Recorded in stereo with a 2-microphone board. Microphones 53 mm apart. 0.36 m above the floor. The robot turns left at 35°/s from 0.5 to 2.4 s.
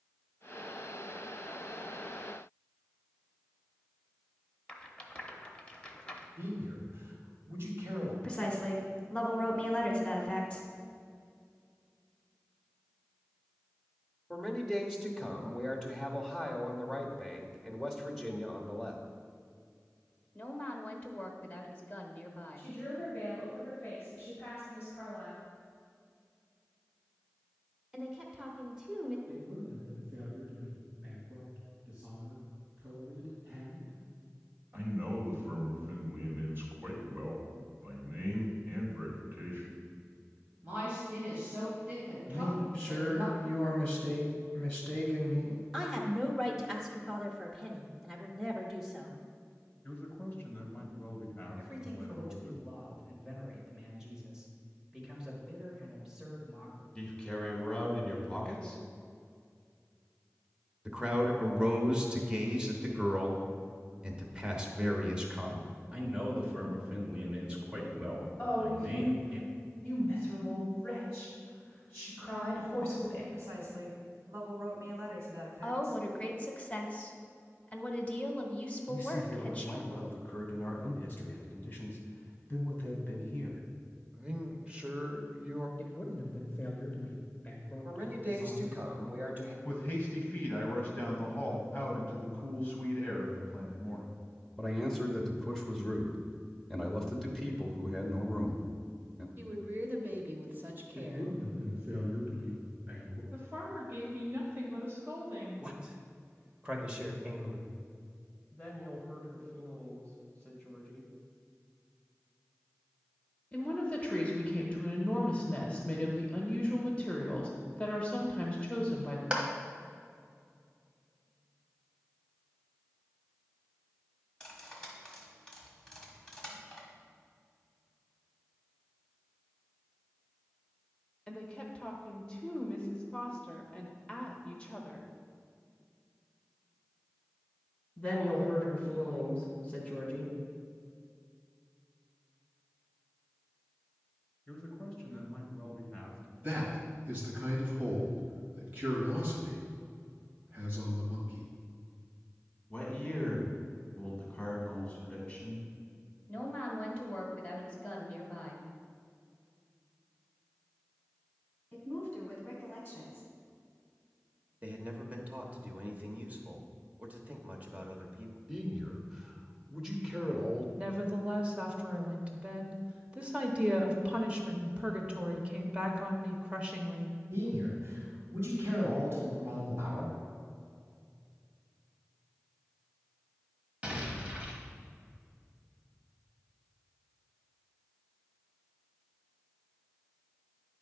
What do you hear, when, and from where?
4.7 s a rattle: 20° left (ahead or behind), 0.8 m
6.4 s a man speaking: 50° right (ahead or behind), 1.6 m
8.2 s a woman speaking: 20° left (ahead or behind), 1.1 m
14.3 s a man speaking: centre (ahead or behind), 1.0 m
20.3 s a woman speaking: 25° left (ahead or behind), 1.0 m
22.6 s a woman speaking: 30° left (ahead or behind), 1.8 m
27.9 s a woman speaking: 15° right (ahead or behind), 1.1 m
29.3 s a man speaking: 25° right (ahead or behind), 2 m
34.7 s a man speaking: 45° right (ahead or behind), 2.0 m
40.6 s a woman speaking: 25° right (ahead or behind), 2 m
42.3 s a man speaking: 20° left (ahead or behind), 2.0 m
45.7 s a woman speaking: 5° right (ahead or behind), 0.8 m
49.8 s a man speaking: 30° left (ahead or behind), 1.2 m
51.6 s a man speaking: 10° right (ahead or behind), 1.2 m
57.0 s a man speaking: 20° left (ahead or behind), 1.3 m
60.9 s a man speaking: 15° right (ahead or behind), 0.9 m
65.9 s a man speaking: 20° right (ahead or behind), 1.3 m
68.4 s a woman speaking: 20° left (ahead or behind), 2.5 m
73.3 s a woman speaking: 60° right (ahead or behind), 2.5 m
75.6 s a woman speaking: 25° left (ahead or behind), 0.9 m
78.9 s a man speaking: 35° left (ahead or behind), 2 m
84.1 s a man speaking: 20° right (ahead or behind), 0.9 m
85.8 s a man speaking: 25° left (ahead or behind), 1.0 m
87.8 s a man speaking: 40° right (ahead or behind), 1.8 m
89.7 s a man speaking: 35° left (ahead or behind), 2.0 m
94.6 s a man speaking: 5° left (ahead or behind), 0.9 m
99.4 s a woman speaking: 40° right (ahead or behind), 1.1 m
100.9 s a man speaking: 30° right (ahead or behind), 1.8 m
103.3 s a woman speaking: 35° right (ahead or behind), 1.7 m
105.6 s a man speaking: 20° right (ahead or behind), 1.1 m
108.5 s a woman speaking: 20° left (ahead or behind), 2 m
113.5 s a woman speaking: 25° left (ahead or behind), 1.0 m
119.3 s a clap: 20° right (ahead or behind), 1.3 m
124.4 s cutlery clinking: 15° left (ahead or behind), 1.5 m
131.3 s a woman speaking: 20° left (ahead or behind), 1.0 m
138.0 s a woman speaking: 25° left (ahead or behind), 1.5 m
144.5 s a man speaking: 15° left (ahead or behind), 1.6 m
146.4 s a man speaking: 30° right (ahead or behind), 1.5 m
152.7 s a man speaking: 20° left (ahead or behind), 1.3 m
156.3 s a woman speaking: 25° left (ahead or behind), 1.8 m
161.7 s a woman speaking: 30° left (ahead or behind), 3 m
164.6 s a man speaking: 30° right (ahead or behind), 0.9 m
168.5 s a man speaking: 10° right (ahead or behind), 1.0 m
170.8 s a woman speaking: 25° right (ahead or behind), 0.9 m
177.3 s a man speaking: 50° right (ahead or behind), 2.5 m
183.8 s an explosion: 25° right (ahead or behind), 1.1 m